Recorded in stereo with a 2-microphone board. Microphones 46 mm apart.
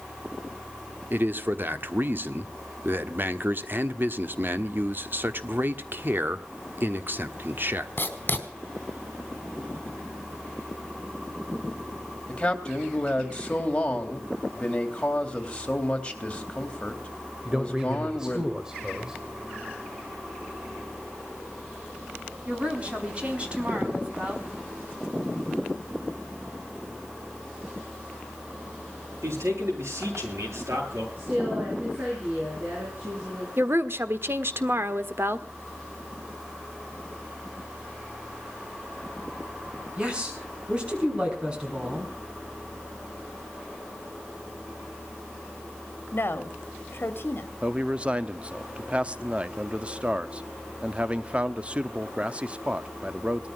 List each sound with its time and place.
1.1 s a man speaking: 45° right (ahead or behind), 1.1 m
8.0 s writing: 45° left (ahead or behind), 2.5 m
12.3 s a man speaking: 25° left (ahead or behind), 3 m
17.4 s a man speaking: 15° right (ahead or behind), 1.9 m
22.5 s a woman speaking: 25° right (ahead or behind), 4 m
29.2 s a man speaking: 80° right, 10 m
31.2 s a woman speaking: 45° right (ahead or behind), 8.5 m
33.6 s a woman speaking: 55° right (ahead or behind), 1.4 m
40.0 s a man speaking: 20° right (ahead or behind), 7.5 m
46.1 s a woman speaking: 50° left (ahead or behind), 1.5 m
47.6 s a man speaking: 25° right (ahead or behind), 0.7 m